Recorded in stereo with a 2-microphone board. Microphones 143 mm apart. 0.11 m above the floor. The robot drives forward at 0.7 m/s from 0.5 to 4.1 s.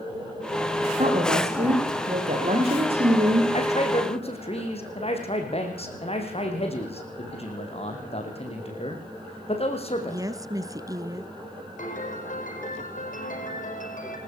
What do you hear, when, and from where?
1.0 s a woman speaking: 50° right (ahead or behind), 8.5 m; by 3.4 s 40° right (ahead or behind), 9.5 m
3.5 s a man speaking: 45° left (ahead or behind), 5.5 m; by 10.2 s 40° left (ahead or behind), 5.5 m
10.1 s a woman speaking: 25° right (ahead or behind), 1.3 m
11.8 s a piano: 65° left (ahead or behind), 5.5 m